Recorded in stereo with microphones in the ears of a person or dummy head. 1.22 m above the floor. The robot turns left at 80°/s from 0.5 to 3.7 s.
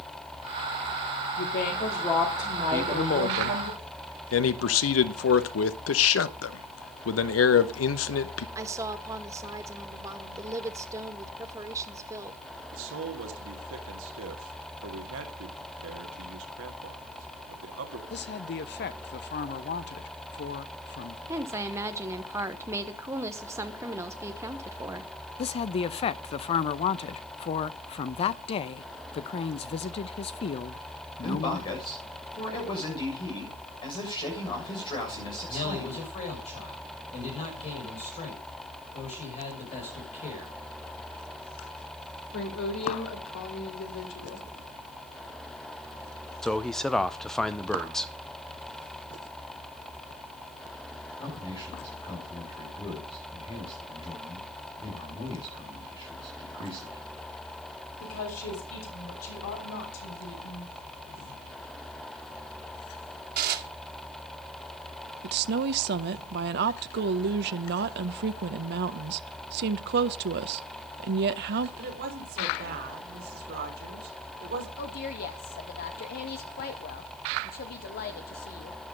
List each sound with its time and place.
1.4 s a woman speaking: 75° left, 2.5 m; by 3.7 s 115° right, 2.5 m
2.7 s a man speaking: 170° left, 1.0 m; by 8.4 s 90° left, 1.0 m
8.6 s a woman speaking: 20° right (ahead or behind), 1.6 m
12.7 s a man speaking: 85° right, 1.5 m
18.1 s a woman speaking: 50° left (ahead or behind), 0.9 m
21.3 s a woman speaking: 15° right (ahead or behind), 0.8 m
25.4 s a woman speaking: 35° left (ahead or behind), 0.6 m
31.2 s a man speaking: 30° left (ahead or behind), 7 m
35.5 s a man speaking: 40° left (ahead or behind), 6 m
42.3 s a woman speaking: 80° left, 4 m
46.4 s a man speaking: 5° left (ahead or behind), 0.7 m
51.2 s a man speaking: 30° left (ahead or behind), 6 m
58.0 s a woman speaking: 85° left, 6.5 m
63.4 s dishes clattering: 60° right (ahead or behind), 1.8 m
65.2 s a woman speaking: 65° right (ahead or behind), 0.7 m
71.8 s a woman speaking: 50° right (ahead or behind), 4 m
74.8 s a woman speaking: 55° left (ahead or behind), 1.9 m